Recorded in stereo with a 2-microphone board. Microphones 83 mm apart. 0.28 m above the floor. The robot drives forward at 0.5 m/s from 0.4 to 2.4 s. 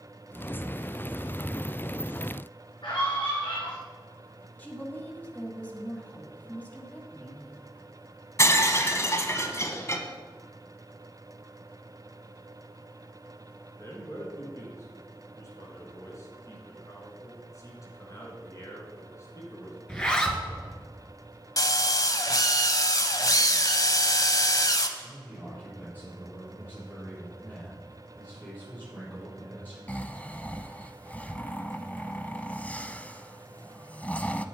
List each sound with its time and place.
2.8 s a scream: 70° left (ahead or behind), 3 m
4.6 s a woman speaking: 20° left (ahead or behind), 2 m
8.4 s breaking glass: 35° left (ahead or behind), 1.0 m
13.8 s a man speaking: 35° left (ahead or behind), 3.5 m
19.9 s a zipper: 10° left (ahead or behind), 1.6 m
21.6 s a drill: 50° left (ahead or behind), 0.8 m
25.0 s a man speaking: 20° left (ahead or behind), 5 m
29.9 s snoring: 15° left (ahead or behind), 0.5 m